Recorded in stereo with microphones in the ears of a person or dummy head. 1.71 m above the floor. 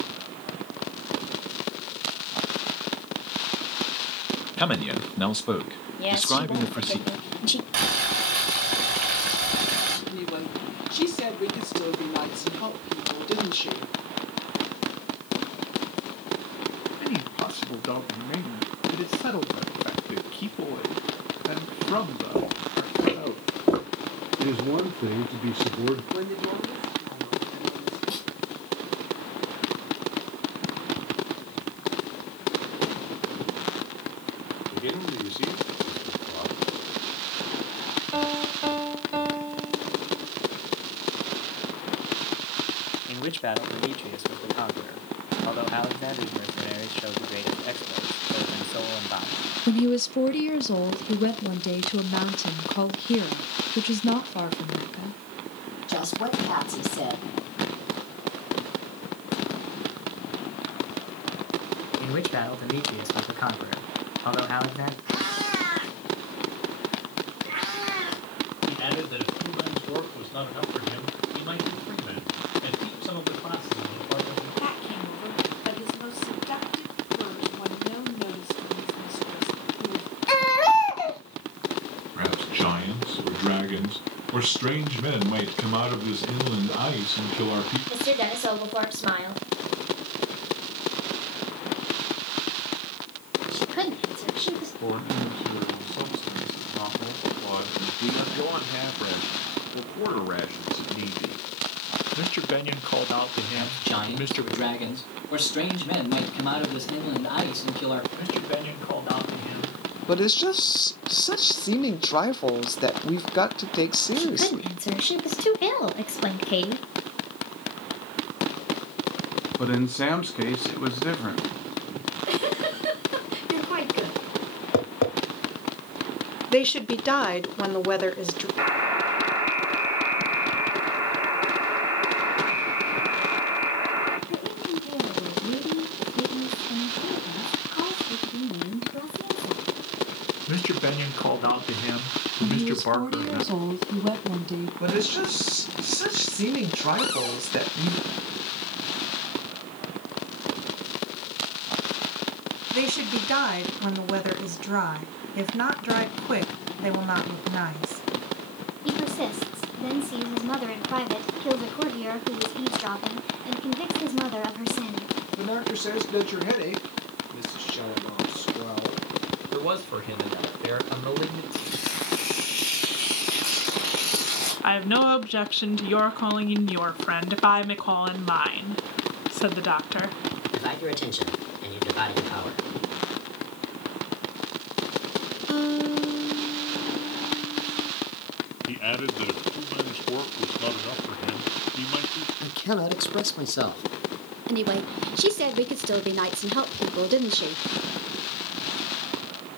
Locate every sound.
4.6 s a man speaking: 5° left (ahead or behind), 0.8 m
6.0 s a woman speaking: 45° left (ahead or behind), 1.0 m
7.7 s boiling: 45° right (ahead or behind), 1.1 m
10.1 s a woman speaking: 50° left (ahead or behind), 3 m
17.0 s a man speaking: 35° left (ahead or behind), 0.9 m
22.4 s footsteps: 15° left (ahead or behind), 4.5 m; by 23.8 s centre (ahead or behind), 4 m
24.4 s a man speaking: 35° right (ahead or behind), 0.9 m
26.1 s a woman speaking: 5° right (ahead or behind), 3 m
28.1 s a snare drum: 25° left (ahead or behind), 3 m
34.7 s a man speaking: 55° left (ahead or behind), 3.5 m
38.1 s a piano: 15° right (ahead or behind), 0.8 m
43.1 s a man speaking: 40° left (ahead or behind), 1.1 m
49.7 s a woman speaking: 55° left (ahead or behind), 0.6 m
55.9 s a woman speaking: 80° left, 4.5 m
62.0 s a man speaking: 75° left (ahead or behind), 1.1 m
65.0 s a cat meowing: 25° right (ahead or behind), 2.5 m
68.7 s a man speaking: 15° left (ahead or behind), 4 m
74.6 s a woman speaking: 35° left (ahead or behind), 1.6 m
80.3 s a baby crying: 25° left (ahead or behind), 2 m
82.2 s a man speaking: 40° right (ahead or behind), 2.5 m
87.9 s a woman speaking: 30° right (ahead or behind), 2.0 m
93.5 s a woman speaking: 5° left (ahead or behind), 4.5 m
94.8 s a man speaking: 40° left (ahead or behind), 2.5 m
98.0 s a man speaking: 65° left (ahead or behind), 1.0 m
102.2 s a man speaking: 65° left (ahead or behind), 0.7 m
103.5 s a man speaking: 80° left, 4.5 m
108.2 s a man speaking: 80° left, 4 m
110.1 s a woman speaking: 25° left (ahead or behind), 0.6 m
114.1 s a woman speaking: 45° left (ahead or behind), 0.8 m
119.6 s a man speaking: 10° left (ahead or behind), 1.4 m
122.0 s a giggle: 40° right (ahead or behind), 1.2 m
124.7 s tapping: 50° left (ahead or behind), 0.9 m
126.5 s a woman speaking: 10° left (ahead or behind), 0.9 m
128.6 s a buzzer: 15° right (ahead or behind), 1.8 m
134.3 s a woman speaking: 45° left (ahead or behind), 2.0 m
140.5 s a man speaking: 65° left (ahead or behind), 1.3 m
142.4 s a woman speaking: 10° right (ahead or behind), 1.0 m
144.8 s a woman speaking: 45° right (ahead or behind), 1.8 m
147.0 s a cupboard door: 30° left (ahead or behind), 0.8 m
152.7 s a woman speaking: 55° right (ahead or behind), 1.2 m
158.8 s a woman speaking: centre (ahead or behind), 1.5 m
165.4 s a man speaking: 40° left (ahead or behind), 1.9 m
169.5 s a man speaking: 50° right (ahead or behind), 1.1 m
171.5 s tearing paper: 55° left (ahead or behind), 2.0 m
174.6 s a woman speaking: 80° left, 0.6 m
180.5 s a man speaking: 50° left (ahead or behind), 4 m
185.5 s a guitar: 80° left, 4.5 m
188.7 s a man speaking: 35° left (ahead or behind), 1.0 m
192.4 s a man speaking: 80° left, 0.9 m
194.5 s a woman speaking: 55° right (ahead or behind), 0.5 m